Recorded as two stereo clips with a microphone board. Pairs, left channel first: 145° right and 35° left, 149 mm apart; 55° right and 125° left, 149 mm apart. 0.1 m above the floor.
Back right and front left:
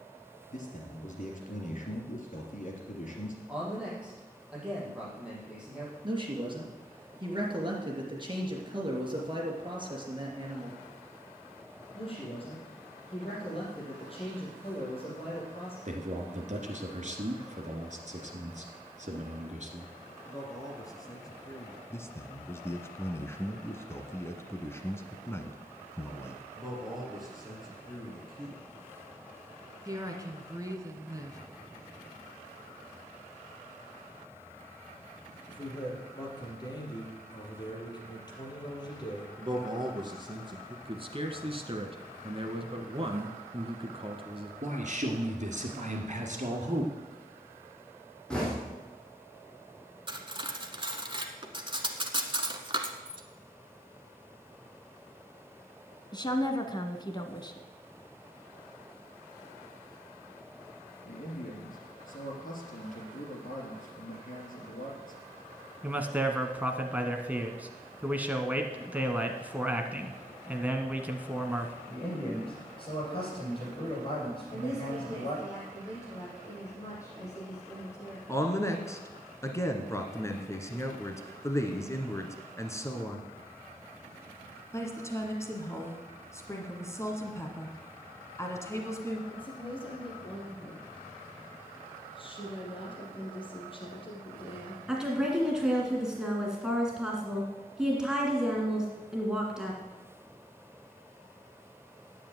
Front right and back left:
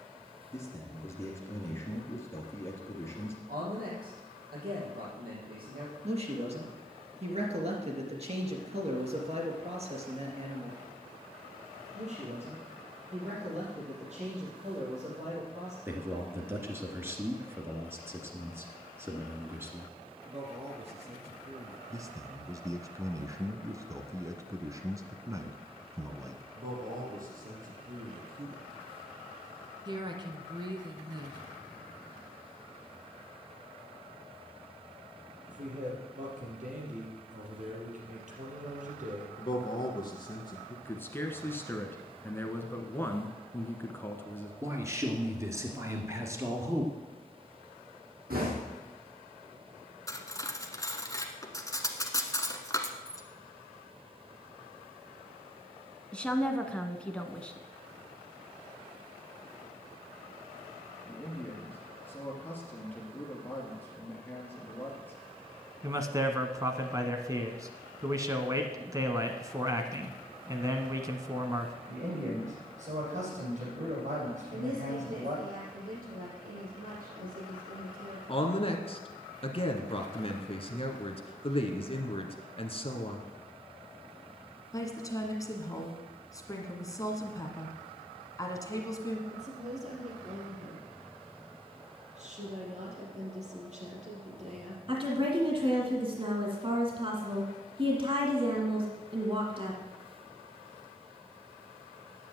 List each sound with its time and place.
0.5 s a man speaking: 125° right, 3 m
3.5 s a woman speaking: 120° left, 5.5 m
6.0 s a man speaking: 85° left, 2.5 m
11.9 s a man speaking: 165° left, 5 m
15.8 s a man speaking: 55° left, 2 m
20.3 s a man speaking: 155° left, 1.7 m
21.9 s a man speaking: 165° left, 1.2 m
26.5 s a man speaking: 120° left, 3.5 m
29.9 s a woman speaking: 90° left, 1.5 m
35.5 s a man speaking: 155° left, 3.5 m
39.4 s a man speaking: 10° right, 1.6 m
40.9 s a man speaking: 10° left, 1.5 m
44.6 s a man speaking: 55° left, 2 m
48.3 s knocking: 130° left, 3.5 m
50.1 s cutlery clinking: straight ahead, 1.1 m
56.1 s a woman speaking: 130° right, 1.2 m
61.0 s a man speaking: 130° right, 3.5 m
65.8 s a man speaking: 100° left, 1.2 m
71.9 s a man speaking: 160° left, 7 m
74.5 s a woman speaking: 145° left, 5.5 m
78.3 s a woman speaking: 80° right, 1.5 m
84.7 s a woman speaking: 95° right, 1.8 m
89.3 s a woman speaking: 160° left, 4 m
94.9 s a woman speaking: 120° left, 2.0 m